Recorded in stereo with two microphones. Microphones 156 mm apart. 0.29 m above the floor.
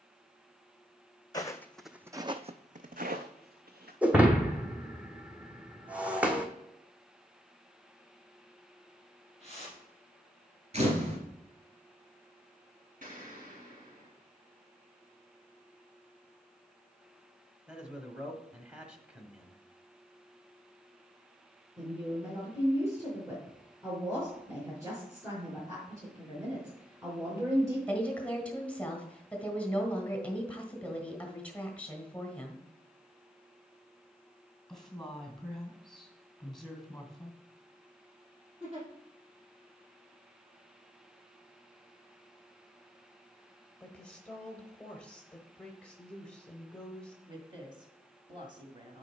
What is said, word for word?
That is where the rope and hatchet come in. You may not have been used to the whip. A wasp may have just stung him at that particular minute. A wandering deep... Then he declared to himself that there was no longer any possibility of retraction for him. A fly, perhaps, observed Martha. Like a stalled horse that breaks loose and goes... With this, Flossie ran off.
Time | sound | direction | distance
1.3 | footsteps | 25° left (ahead or behind) | 0.7 m
4.0 | breaking glass | 10° right (ahead or behind) | 1.2 m
9.4 | a whoosh | 40° right (ahead or behind) | 3.5 m
10.7 | a camera shutter | 45° right (ahead or behind) | 2.5 m
13.0 | an explosion | 60° right (ahead or behind) | 3.5 m
17.7 | a man speaking | 5° right (ahead or behind) | 1.3 m
21.8 | a woman speaking | 20° right (ahead or behind) | 4 m
27.9 | a woman speaking | 10° left (ahead or behind) | 1.6 m
34.7 | a woman speaking | 5° left (ahead or behind) | 2.5 m
38.6 | a giggle | 40° right (ahead or behind) | 4.5 m
43.8 | a woman speaking | 5° left (ahead or behind) | 0.9 m
47.3 | a woman speaking | 30° right (ahead or behind) | 2 m